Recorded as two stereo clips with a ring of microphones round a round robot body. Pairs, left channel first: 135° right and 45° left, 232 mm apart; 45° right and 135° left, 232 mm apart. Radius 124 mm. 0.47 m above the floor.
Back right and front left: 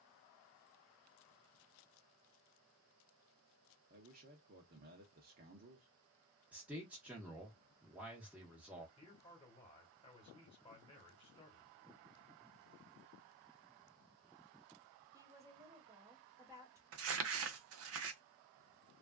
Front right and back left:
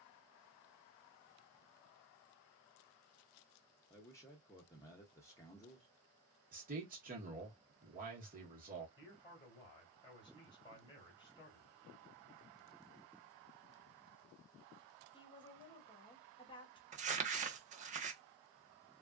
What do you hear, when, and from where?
3.9 s a man speaking: 25° left, 0.8 m
6.5 s a man speaking: 125° left, 1.2 m
9.0 s a man speaking: 95° right, 1.5 m
15.1 s a woman speaking: 15° right, 1.3 m
16.9 s crumpling: 75° left, 0.6 m